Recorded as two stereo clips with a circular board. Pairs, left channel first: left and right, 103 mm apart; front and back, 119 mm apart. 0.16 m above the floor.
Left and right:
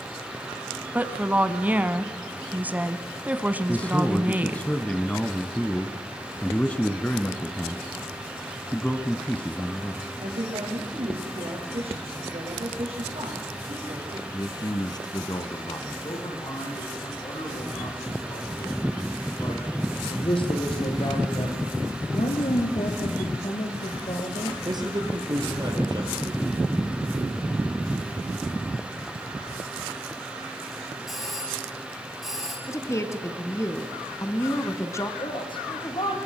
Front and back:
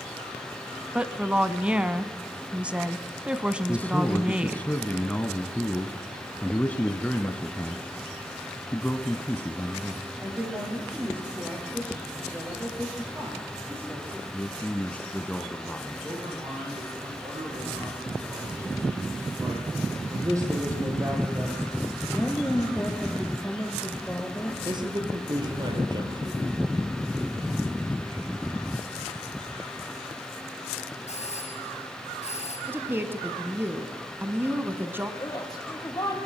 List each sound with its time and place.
0.9 s a woman speaking: 125° right, 1.0 m
3.7 s a man speaking: 45° left, 1.2 m
10.2 s a woman speaking: 110° right, 7 m
14.3 s a man speaking: 75° left, 1.6 m
16.0 s a man speaking: 125° left, 8 m
20.1 s a man speaking: 120° left, 6 m
22.1 s a woman speaking: 80° left, 4 m
24.6 s a man speaking: 135° right, 4 m
31.1 s a doorbell: 5° right, 4.5 m
32.7 s a woman speaking: 125° left, 1.7 m
35.2 s a woman speaking: 55° left, 5 m